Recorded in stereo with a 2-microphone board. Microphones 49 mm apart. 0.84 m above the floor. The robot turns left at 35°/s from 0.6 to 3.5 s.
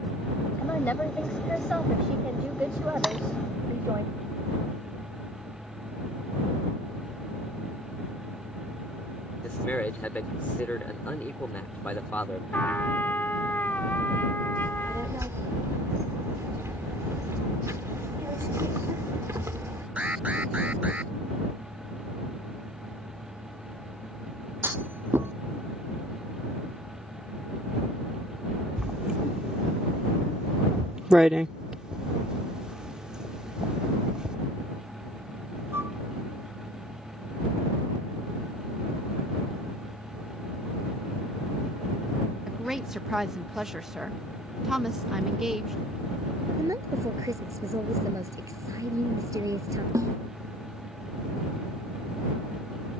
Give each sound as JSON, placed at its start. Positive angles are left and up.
{"t": 0.6, "sound": "a woman speaking", "azimuth_deg": 45}
{"t": 3.0, "sound": "tapping", "side_deg": 0}
{"t": 9.4, "sound": "a man speaking", "side_deg": 35}
{"t": 12.5, "sound": "a trumpet", "side_deg": 40}
{"t": 14.6, "sound": "a child speaking", "side_deg": -60}
{"t": 20.0, "sound": "an alarm", "side_deg": -25}
{"t": 24.6, "sound": "a clunk", "side_deg": -40}
{"t": 28.8, "sound": "writing", "side_deg": -15}
{"t": 35.7, "sound": "a flute", "side_deg": -50}
{"t": 42.5, "sound": "a woman speaking", "side_deg": -10}
{"t": 46.6, "sound": "a woman speaking", "side_deg": -85}
{"t": 49.9, "sound": "a snare drum", "side_deg": -75}